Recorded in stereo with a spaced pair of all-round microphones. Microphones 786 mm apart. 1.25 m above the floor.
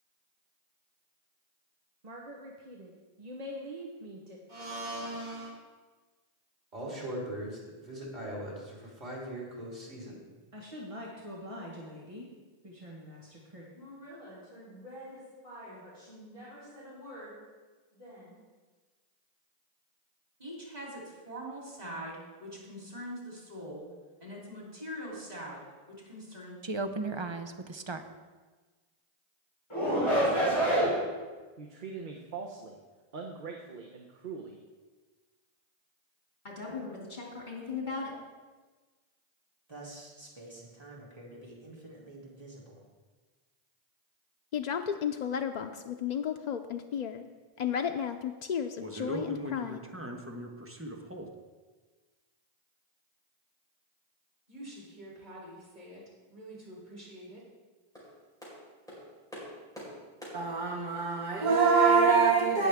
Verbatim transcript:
Margaret repeated, "You may leave me, Dick." All shorebirds visit Islay for five-year close season. I should like to oblige a lady, returned Master Curdle. Marilla turned red as fire, but she never said a word. Then each has its formal side, which concerns the soul, and its material side, which concerns... She opened her eyes with a start. You treated me falsely, ungratefully, and cruelly. I don't remember the check or anything about it. Thus, space and time appear to be infinitely divisible. He dropped it into a letterbox with mingled hope and fear, and read it now through tears of joy and pride. Was it open when you returned from your pursuit of Holt? You should hear Patty say it, really to appreciate it. Um, uh,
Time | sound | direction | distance
2.0 | a woman speaking | 55° right (ahead or behind) | 1.0 m
4.5 | a blender | 80° right | 5.5 m
6.7 | a man speaking | 70° right (ahead or behind) | 3.5 m
10.5 | a woman speaking | 45° right (ahead or behind) | 1.6 m
13.8 | a woman speaking | 30° left (ahead or behind) | 3.5 m
20.4 | a woman speaking | 60° right (ahead or behind) | 3.5 m
26.6 | a woman speaking | 35° right (ahead or behind) | 0.7 m
29.7 | a shout | 35° left (ahead or behind) | 4.5 m
31.6 | a man speaking | 85° right | 1.0 m
36.5 | a woman speaking | 75° left (ahead or behind) | 2.5 m
39.7 | a man speaking | 35° right (ahead or behind) | 2.5 m
44.5 | a woman speaking | 65° left (ahead or behind) | 0.6 m
48.8 | a man speaking | 15° right (ahead or behind) | 1.2 m
54.5 | a woman speaking | 70° right (ahead or behind) | 4 m
58.0 | a clap | 5° left (ahead or behind) | 4.5 m
60.3 | singing | 70° right (ahead or behind) | 1.3 m